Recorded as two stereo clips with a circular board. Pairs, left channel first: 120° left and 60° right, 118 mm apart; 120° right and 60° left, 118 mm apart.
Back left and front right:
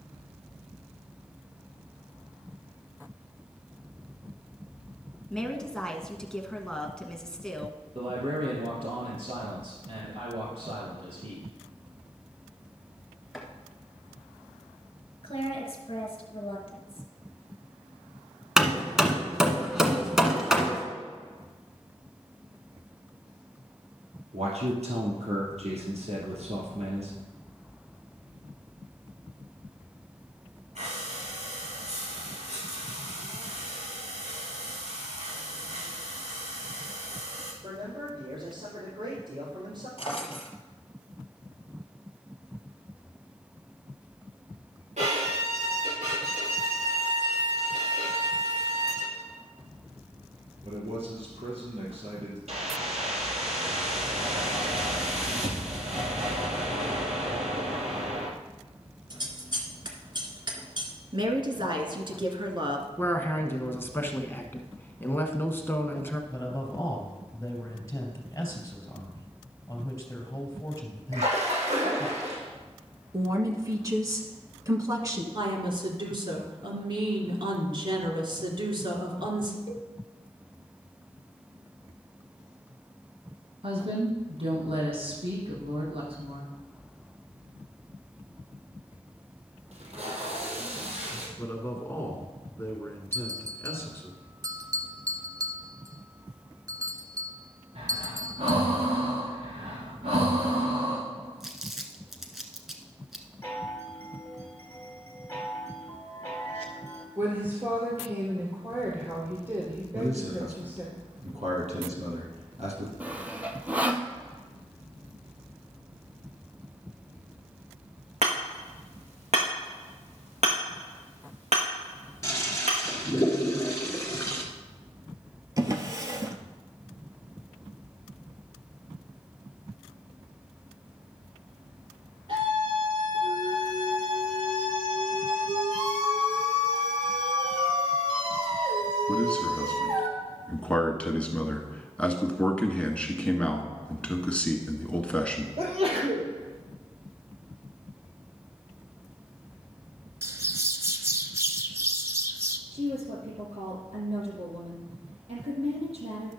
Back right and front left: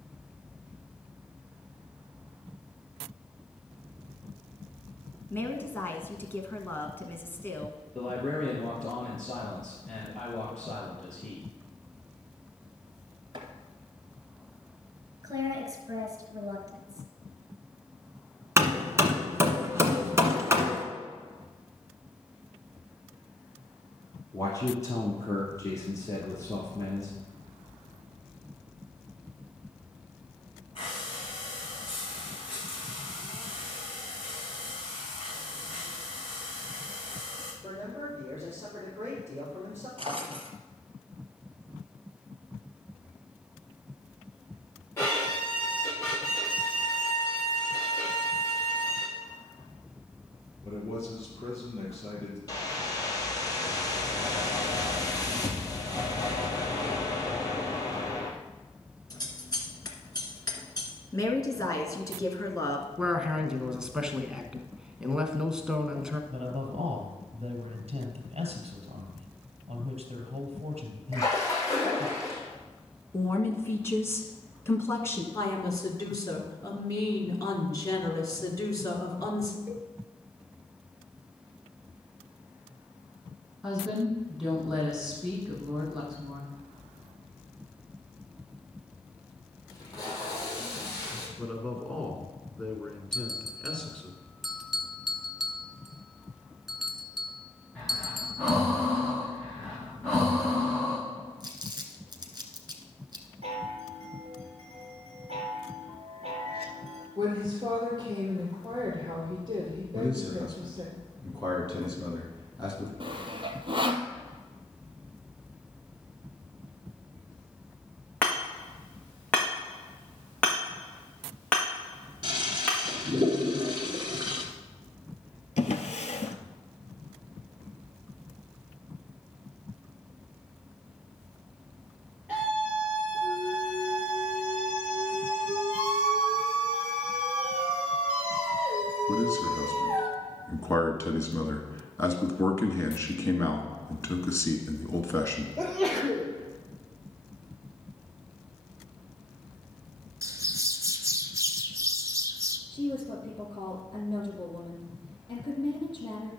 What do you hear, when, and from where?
5.3 s a woman speaking: 165° right, 1.1 m
8.0 s a man speaking: 35° right, 2.5 m
13.3 s chopping: 30° left, 2 m
15.2 s a woman speaking: 105° left, 1.6 m
18.6 s hammering: 20° left, 1.4 m
24.3 s a man speaking: 60° right, 2.5 m
30.8 s breathing: 75° right, 3 m
37.6 s a man speaking: 25° right, 4 m
40.0 s a drawer: 90° left, 1.7 m
45.0 s a violin: 50° right, 5 m
50.6 s a man speaking: 55° right, 3 m
52.5 s a whoosh: 65° right, 1.9 m
59.1 s scissors: 85° right, 1.8 m
61.1 s a woman speaking: 75° right, 1.5 m
63.0 s a man speaking: 130° left, 1.0 m
66.3 s a man speaking: 60° left, 2.5 m
71.1 s a splash: 60° right, 4 m
73.1 s a woman speaking: 75° right, 1.2 m
75.3 s a woman speaking: 75° right, 2 m
79.7 s a cowbell: 130° left, 1.0 m
83.6 s a woman speaking: 30° right, 5 m
89.7 s tape being pulled: 65° right, 3 m
91.4 s a man speaking: 165° left, 1.9 m
93.1 s a bell: 25° right, 1.0 m
97.8 s breathing: 35° right, 4.5 m
101.4 s crumpling: 25° left, 1.1 m
103.4 s a chime: 60° left, 2.5 m
107.2 s a woman speaking: 10° left, 2.5 m
109.9 s a man speaking: 65° right, 5 m
113.0 s sawing: 15° left, 1.0 m
118.2 s hammering: 40° right, 4 m
122.2 s a toilet flushing: 70° left, 1.9 m
125.6 s a drawer: 115° right, 0.9 m
132.3 s a scream: 20° right, 3.5 m
139.1 s a man speaking: 170° right, 1.3 m
145.6 s a sneeze: 35° right, 3.5 m
150.2 s a bird: straight ahead, 0.5 m
152.7 s a woman speaking: 75° right, 3.5 m